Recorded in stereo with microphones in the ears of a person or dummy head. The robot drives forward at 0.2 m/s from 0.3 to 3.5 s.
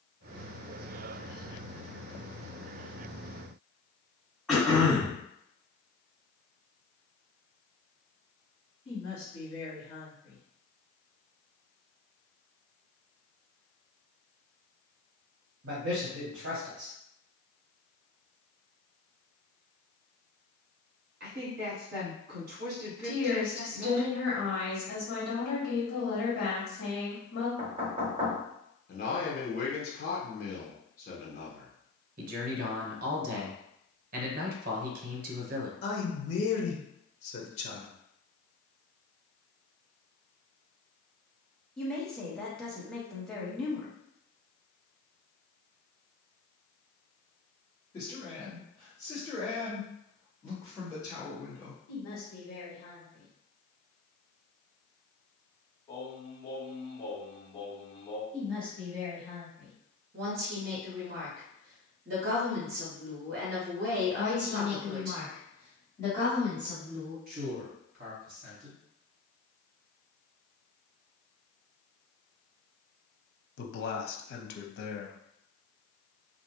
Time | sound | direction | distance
4.5 | throat clearing | centre (ahead or behind) | 1.4 m
8.8 | a woman speaking | 25° left (ahead or behind) | 1.1 m
15.6 | a man speaking | 70° right (ahead or behind) | 0.8 m
21.2 | a woman speaking | 60° right (ahead or behind) | 1.1 m
23.0 | a woman speaking | 70° left (ahead or behind) | 1.2 m
27.6 | knocking | 35° right (ahead or behind) | 1.2 m
28.9 | a man speaking | 45° left (ahead or behind) | 0.8 m
32.2 | a man speaking | 50° right (ahead or behind) | 0.7 m
35.8 | a man speaking | 40° left (ahead or behind) | 0.5 m
41.8 | a woman speaking | centre (ahead or behind) | 0.7 m
47.9 | a man speaking | 20° left (ahead or behind) | 1.3 m
51.9 | a woman speaking | 55° left (ahead or behind) | 1.0 m
55.9 | singing | 20° left (ahead or behind) | 1.8 m
58.3 | a woman speaking | 5° left (ahead or behind) | 1.4 m
60.1 | a woman speaking | 50° right (ahead or behind) | 0.7 m
64.2 | a woman speaking | 35° left (ahead or behind) | 1.7 m
67.3 | a man speaking | 50° right (ahead or behind) | 1.1 m
73.6 | a man speaking | 70° left (ahead or behind) | 0.6 m